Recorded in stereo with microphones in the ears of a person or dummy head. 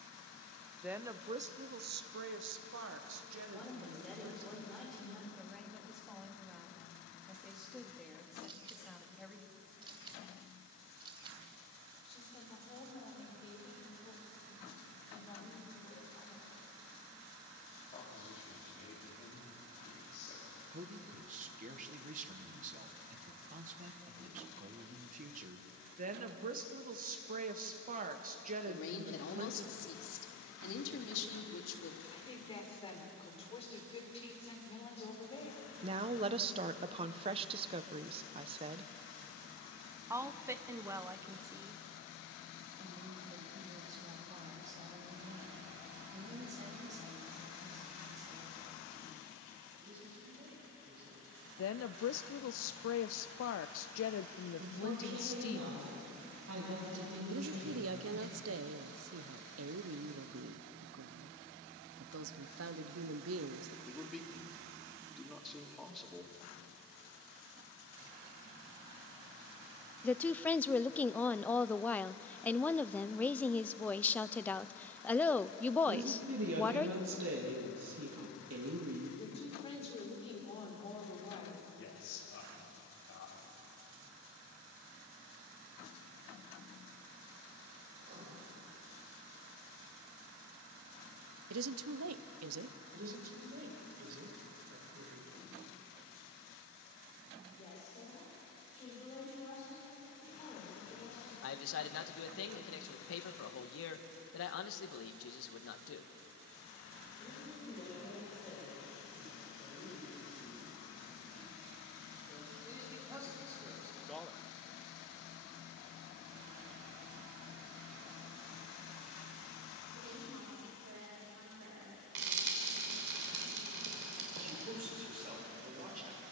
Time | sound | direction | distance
0.8 | a woman speaking | 5° right (ahead or behind) | 0.8 m
3.5 | a woman speaking | 5° left (ahead or behind) | 6.5 m
5.4 | a woman speaking | centre (ahead or behind) | 2.5 m
8.4 | a camera shutter | 30° right (ahead or behind) | 3.5 m
12.1 | a woman speaking | 30° left (ahead or behind) | 6.5 m
17.9 | a man speaking | 40° left (ahead or behind) | 3.5 m
20.7 | a man speaking | 45° right (ahead or behind) | 1.7 m
26.0 | a woman speaking | 45° right (ahead or behind) | 1.5 m
28.7 | a woman speaking | 70° left (ahead or behind) | 3.5 m
32.1 | a woman speaking | 35° left (ahead or behind) | 4.5 m
35.8 | a woman speaking | 30° right (ahead or behind) | 1.0 m
40.1 | a woman speaking | 15° right (ahead or behind) | 0.9 m
42.8 | a woman speaking | 35° right (ahead or behind) | 3 m
49.8 | a woman speaking | 45° right (ahead or behind) | 8.5 m
51.6 | a woman speaking | 70° left (ahead or behind) | 0.6 m
54.6 | a woman speaking | 75° right (ahead or behind) | 7 m
57.3 | a woman speaking | 75° right (ahead or behind) | 1.0 m
63.9 | a man speaking | centre (ahead or behind) | 2 m
70.0 | a woman speaking | 10° left (ahead or behind) | 0.6 m
75.9 | a woman speaking | 80° right | 3 m
79.2 | a woman speaking | 35° left (ahead or behind) | 5.5 m
81.7 | a man speaking | 80° left | 7 m
87.9 | writing | 50° right (ahead or behind) | 6.5 m
91.5 | a woman speaking | 85° right | 1.0 m
92.9 | a woman speaking | 55° right (ahead or behind) | 6 m
97.5 | a woman speaking | 35° left (ahead or behind) | 7 m
101.4 | a man speaking | 75° left (ahead or behind) | 1.7 m
107.2 | a woman speaking | 30° left (ahead or behind) | 9.5 m
112.6 | a man speaking | 15° right (ahead or behind) | 4.5 m
114.0 | a man speaking | 5° left (ahead or behind) | 0.6 m
119.9 | a woman speaking | 85° right | 7.5 m
122.2 | frying | 65° right (ahead or behind) | 3.5 m
124.4 | a man speaking | 40° right (ahead or behind) | 6 m